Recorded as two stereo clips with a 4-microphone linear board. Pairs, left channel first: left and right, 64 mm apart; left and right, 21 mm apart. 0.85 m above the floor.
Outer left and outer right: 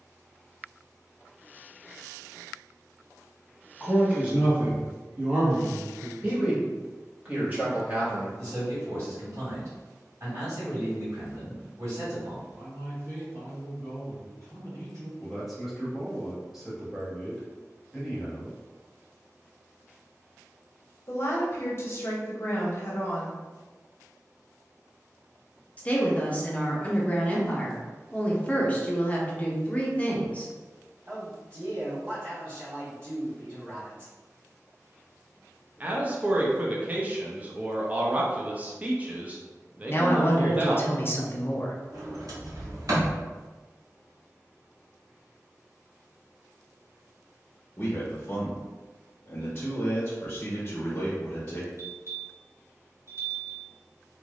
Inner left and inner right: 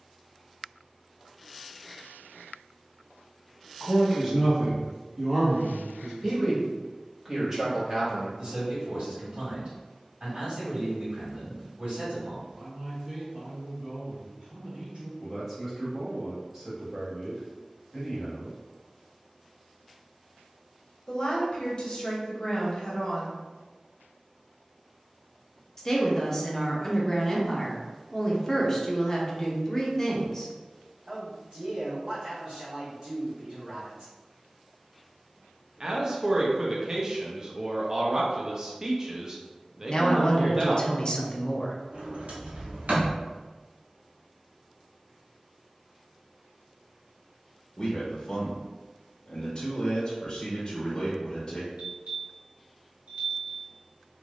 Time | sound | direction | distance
3.8 | a man speaking | 15° right (ahead or behind) | 1.2 m
6.2 | a man speaking | 30° right (ahead or behind) | 1.4 m
8.4 | a man speaking | 60° right (ahead or behind) | 1.9 m
12.5 | a man speaking | 65° right (ahead or behind) | 1.7 m
15.2 | a man speaking | centre (ahead or behind) | 1.3 m
21.1 | a woman speaking | 40° left (ahead or behind) | 0.8 m
25.8 | a woman speaking | 20° left (ahead or behind) | 0.7 m
31.1 | a man speaking | 40° right (ahead or behind) | 1.7 m
35.8 | a man speaking | 25° right (ahead or behind) | 0.6 m
39.9 | a man speaking | 40° left (ahead or behind) | 0.5 m
41.9 | a sliding door | 80° right | 0.8 m
47.8 | a man speaking | 30° left (ahead or behind) | 0.8 m
51.8 | a bell | 50° right (ahead or behind) | 1.9 m